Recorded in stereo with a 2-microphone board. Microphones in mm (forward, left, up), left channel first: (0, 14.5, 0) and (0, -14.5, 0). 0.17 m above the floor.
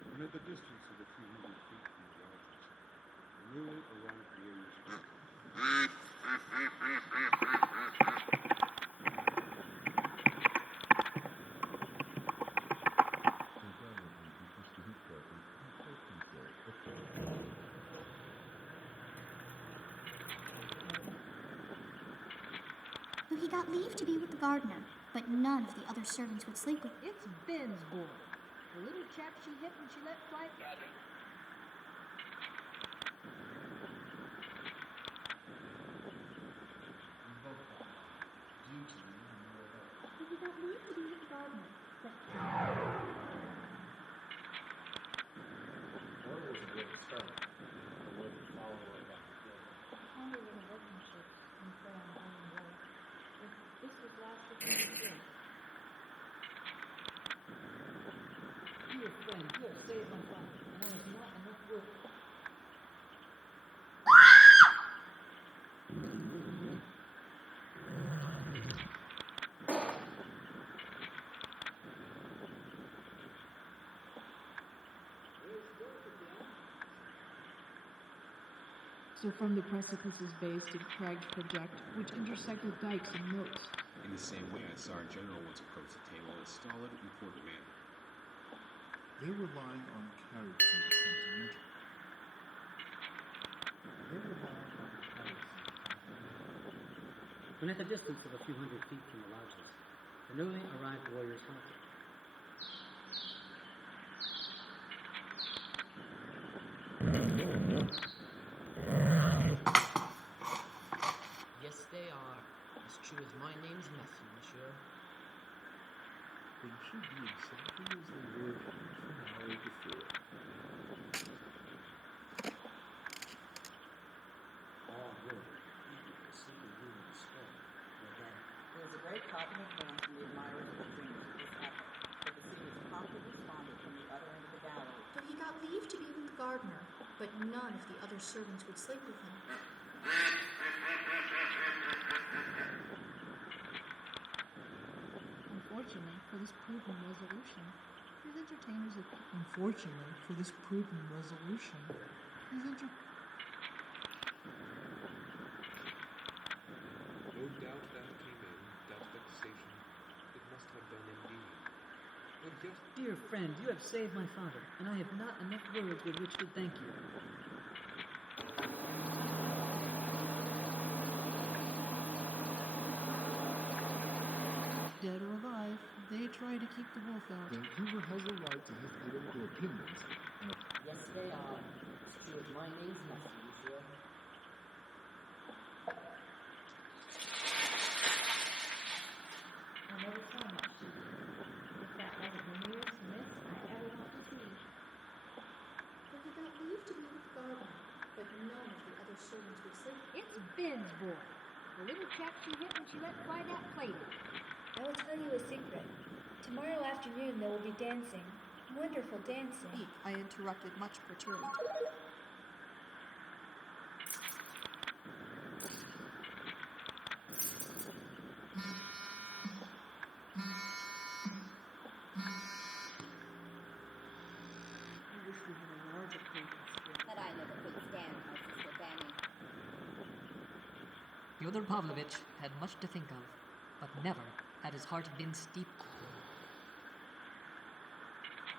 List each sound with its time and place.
0.1 s a man speaking: 50° left (ahead or behind), 1.9 m
4.9 s a bird: 30° left (ahead or behind), 0.7 m
7.3 s typing on a keyboard: 65° right (ahead or behind), 0.8 m
13.6 s a man speaking: 50° right (ahead or behind), 1.5 m
16.9 s a cupboard door: 75° left (ahead or behind), 1.3 m
23.3 s a woman speaking: 5° right (ahead or behind), 1.1 m
27.0 s a woman speaking: 25° left (ahead or behind), 1.1 m
30.6 s a man speaking: 65° left (ahead or behind), 3.5 m
37.2 s a man speaking: 35° right (ahead or behind), 5 m
40.2 s a woman speaking: 60° left (ahead or behind), 2.5 m
42.3 s a whoosh: 40° left (ahead or behind), 7.5 m
46.2 s a man speaking: 70° left (ahead or behind), 6 m
50.0 s a woman speaking: 35° left (ahead or behind), 4.5 m
54.6 s a rattle: 70° left (ahead or behind), 0.6 m
58.9 s a man speaking: 40° left (ahead or behind), 4.5 m
60.8 s a dropped coin: 45° left (ahead or behind), 5 m
64.1 s a scream: 5° left (ahead or behind), 1.7 m
65.9 s a zipper: 50° left (ahead or behind), 1.4 m
69.7 s a gunshot: 45° left (ahead or behind), 3.5 m
75.4 s a man speaking: 20° right (ahead or behind), 4.5 m
79.2 s a woman speaking: 35° left (ahead or behind), 1.5 m
84.0 s a man speaking: 15° left (ahead or behind), 1.6 m
89.2 s a man speaking: 5° left (ahead or behind), 1.6 m
90.6 s a bell: 65° left (ahead or behind), 1.3 m
94.1 s a man speaking: 15° left (ahead or behind), 6.5 m
97.6 s a man speaking: 45° left (ahead or behind), 2 m
102.6 s a bird: 70° left (ahead or behind), 6 m
107.0 s a zipper: 55° right (ahead or behind), 1.3 m
109.7 s scissors: 25° left (ahead or behind), 0.6 m
111.5 s a woman speaking: 25° right (ahead or behind), 1.4 m
116.6 s a man speaking: 10° left (ahead or behind), 3 m
121.1 s a crack: 5° right (ahead or behind), 0.7 m
124.9 s a man speaking: 20° left (ahead or behind), 5.5 m
128.7 s a woman speaking: 65° left (ahead or behind), 6 m
135.1 s a woman speaking: 5° left (ahead or behind), 2 m
139.5 s a bird: 5° left (ahead or behind), 10 m
145.5 s a woman speaking: 30° left (ahead or behind), 1.2 m
149.3 s a woman speaking: centre (ahead or behind), 1.6 m
151.9 s a finger snap: 50° left (ahead or behind), 8 m
157.3 s a man speaking: 30° left (ahead or behind), 3 m
163.0 s a man speaking: 25° left (ahead or behind), 1.9 m
168.4 s a hair dryer: 50° left (ahead or behind), 2.5 m
175.0 s a woman speaking: 15° left (ahead or behind), 1.1 m
177.5 s a man speaking: 30° left (ahead or behind), 1.4 m
180.8 s a woman speaking: 70° left (ahead or behind), 7.5 m
185.9 s crumpling: 65° left (ahead or behind), 10 m
189.9 s a woman speaking: 60° left (ahead or behind), 3.5 m
196.1 s a woman speaking: 20° left (ahead or behind), 2.5 m
200.1 s a woman speaking: 40° left (ahead or behind), 1.9 m
204.8 s a woman speaking: 25° left (ahead or behind), 4 m
209.7 s a woman speaking: centre (ahead or behind), 1.2 m
211.3 s a ringtone: 65° left (ahead or behind), 2.0 m
214.1 s keys jangling: 60° left (ahead or behind), 8 m
218.5 s a phone buzzing: 5° right (ahead or behind), 5.5 m
223.0 s a microwave: 30° right (ahead or behind), 1.2 m
225.1 s a woman speaking: 20° left (ahead or behind), 3 m
227.1 s a woman speaking: 45° left (ahead or behind), 4 m
231.4 s a man speaking: 20° left (ahead or behind), 1.1 m
235.8 s a splash: 25° right (ahead or behind), 6 m